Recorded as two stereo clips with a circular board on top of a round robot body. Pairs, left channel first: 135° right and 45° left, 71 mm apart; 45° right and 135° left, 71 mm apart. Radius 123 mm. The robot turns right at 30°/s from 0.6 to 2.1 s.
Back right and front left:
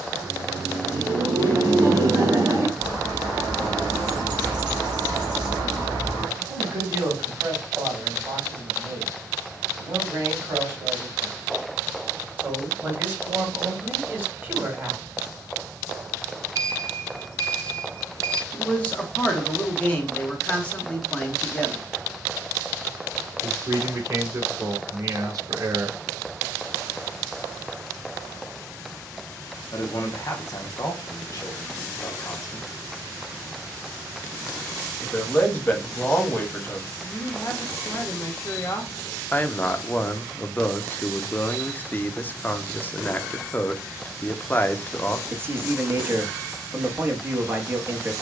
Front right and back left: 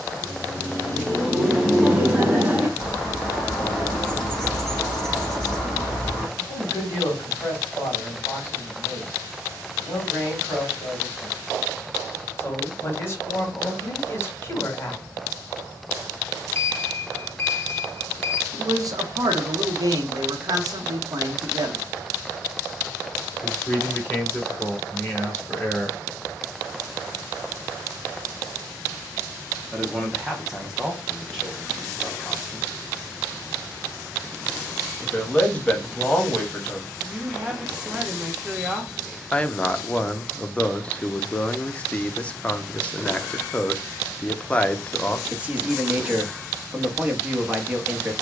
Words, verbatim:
A good deal of compressed water and boxing is made. One grain crushed by the sun. So when this form only is pure apple. It was a part of a little game they were constantly playing together. His reading became difficult, and he asked for air. That is one of the happy times golf for the children, thought Constance. With their legs bent long way for Tony. You haven't started my curiosity. I am not one of those who would willingly see this conscious and active code be applied to all. It sees even nature from the point of view of ideal interest.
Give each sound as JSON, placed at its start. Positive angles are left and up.
{"t": 0.1, "sound": "laughter", "azimuth_deg": 25, "distance_m": 1.3}
{"t": 2.8, "sound": "a bird", "azimuth_deg": 40, "distance_m": 2.0}
{"t": 6.4, "sound": "a man speaking", "azimuth_deg": 10, "distance_m": 2.5}
{"t": 12.4, "sound": "a man speaking", "azimuth_deg": 0, "distance_m": 1.7}
{"t": 16.6, "sound": "a sliding door", "azimuth_deg": 10, "distance_m": 0.5}
{"t": 18.5, "sound": "a man speaking", "azimuth_deg": 155, "distance_m": 1.1}
{"t": 23.4, "sound": "a man speaking", "azimuth_deg": 30, "distance_m": 1.9}
{"t": 29.7, "sound": "a man speaking", "azimuth_deg": -140, "distance_m": 0.8}
{"t": 35.0, "sound": "a man speaking", "azimuth_deg": -100, "distance_m": 1.2}
{"t": 37.0, "sound": "a woman speaking", "azimuth_deg": -150, "distance_m": 1.2}
{"t": 39.3, "sound": "a man speaking", "azimuth_deg": -100, "distance_m": 0.6}
{"t": 45.3, "sound": "a man speaking", "azimuth_deg": 75, "distance_m": 1.1}